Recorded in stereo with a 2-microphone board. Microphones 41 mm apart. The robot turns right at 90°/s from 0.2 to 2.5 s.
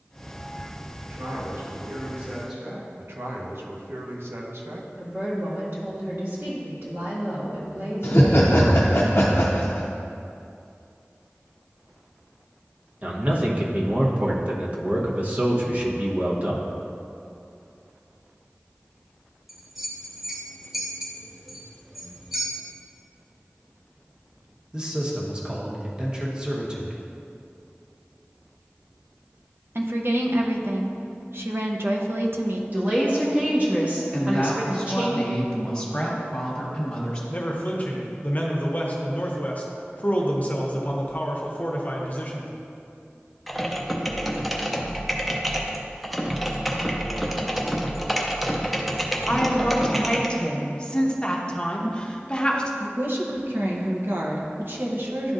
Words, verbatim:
Trials were fairly satisfac- the trials were fairly satisfactory. The bird woman told her discreetly to lie low and play sweetly with her wings. Now, nothing can be more important than that the work of a soldier should be well done. This system was called indentured servitude. And forgetting everything, she ran joyfully to meet. Delays are dangerous. And that Unexpected was what change. made the Muskrat father and mother. Never flinching, the men of the West and Northwest hurled themselves upon the powerful fortified position. I am going to head to him. Since that time, perhaps the wish of procuring her regard, which she had assured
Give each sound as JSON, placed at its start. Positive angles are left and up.
{"t": 1.0, "sound": "a man speaking", "azimuth_deg": -145, "distance_m": 1.6}
{"t": 3.0, "sound": "a man speaking", "side_deg": -65, "distance_m": 0.8}
{"t": 5.0, "sound": "a woman speaking", "side_deg": -60, "distance_m": 2.0}
{"t": 8.0, "sound": "laughter", "side_deg": 55, "distance_m": 0.5}
{"t": 13.0, "sound": "a man speaking", "side_deg": -35, "distance_m": 1.0}
{"t": 19.5, "sound": "a bell", "side_deg": -5, "distance_m": 0.8}
{"t": 24.7, "sound": "a man speaking", "side_deg": -20, "distance_m": 1.1}
{"t": 29.8, "sound": "a woman speaking", "side_deg": -60, "distance_m": 0.6}
{"t": 32.7, "sound": "a woman speaking", "side_deg": -35, "distance_m": 1.4}
{"t": 34.1, "sound": "a woman speaking", "side_deg": 15, "distance_m": 1.3}
{"t": 37.3, "sound": "a man speaking", "side_deg": 35, "distance_m": 0.8}
{"t": 43.5, "sound": "typing on a keyboard", "side_deg": 0, "distance_m": 0.5}
{"t": 49.3, "sound": "a woman speaking", "side_deg": 20, "distance_m": 0.7}
{"t": 52.8, "sound": "a woman speaking", "side_deg": -55, "distance_m": 0.8}